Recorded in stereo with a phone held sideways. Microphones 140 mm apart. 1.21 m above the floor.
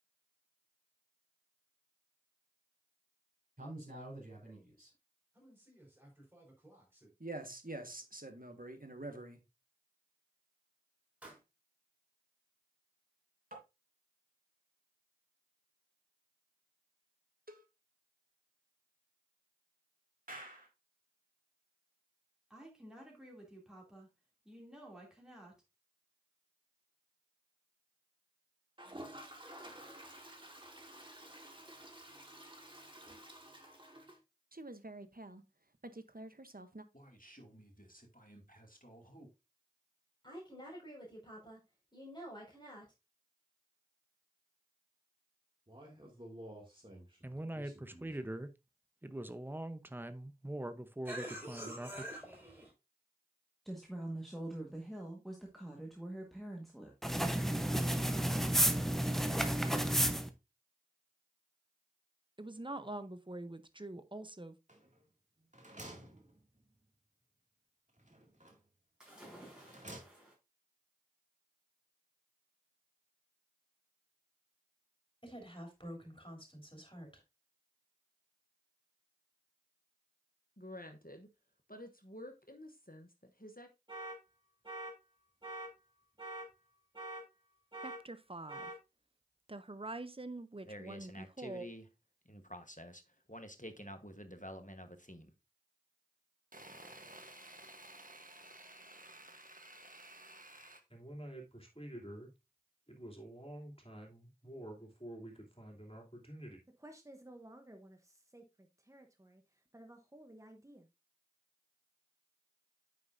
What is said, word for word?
Comes now the Japanese. Come and see us after five o'clock, said. Yes, yes, said Milbury in a reverie. I cannot agree with you, Papa. You know I cannot. She was very pale, but declared herself not. Why show me this if I am past all hope? I cannot agree with you, Papa. You know I cannot. Why has the law sanctioned? And when I had persuaded her, it was a long time more before we could find enough. Just round the shoulder of the hill was the cottage where her parents lived. It was not long before he withdrew also. It had half broken Constance's heart. Granted, but it's work in the sense that his act. Chapter five. The horizon which there one is an behold... activity in process. One is taken up with the development of a theme. And when I had persuaded her, it was a long time more before we could find an opportunity. The question is no longer one of sacred territory, but of a holy idea.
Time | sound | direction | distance
3.6 | a man speaking | 80° right | 4 m
5.3 | a man speaking | 15° right (ahead or behind) | 5 m
7.2 | a man speaking | 70° right (ahead or behind) | 1.4 m
11.2 | a pop | 10° right (ahead or behind) | 5.5 m
13.5 | tapping | 75° right (ahead or behind) | 3 m
17.5 | a cowbell | 80° right | 1.0 m
20.3 | a clap | 70° right (ahead or behind) | 2.5 m
22.5 | a woman speaking | 5° right (ahead or behind) | 2.5 m
28.8 | a toilet flushing | 35° right (ahead or behind) | 1.5 m
34.5 | a woman speaking | 75° right (ahead or behind) | 0.9 m
36.9 | a man speaking | 65° left (ahead or behind) | 2 m
40.2 | a woman speaking | 30° left (ahead or behind) | 4.5 m
45.7 | a man speaking | 35° right (ahead or behind) | 2 m
47.2 | a man speaking | 15° right (ahead or behind) | 0.7 m
51.0 | a cough | 10° right (ahead or behind) | 6 m
53.6 | a woman speaking | centre (ahead or behind) | 1.5 m
57.0 | writing | centre (ahead or behind) | 0.8 m
62.4 | a woman speaking | 35° right (ahead or behind) | 0.8 m
64.7 | a rattle | 55° right (ahead or behind) | 2 m
69.0 | a splash | 5° right (ahead or behind) | 5 m
75.2 | a woman speaking | 35° left (ahead or behind) | 3 m
80.6 | a woman speaking | 75° left (ahead or behind) | 0.9 m
83.9 | an alarm | 35° right (ahead or behind) | 2.5 m
87.8 | a woman speaking | 40° right (ahead or behind) | 0.5 m
90.7 | a man speaking | 60° left (ahead or behind) | 1.1 m
96.5 | sawing | 65° right (ahead or behind) | 1.1 m
100.9 | a man speaking | 40° left (ahead or behind) | 3 m
106.7 | a woman speaking | 20° right (ahead or behind) | 0.9 m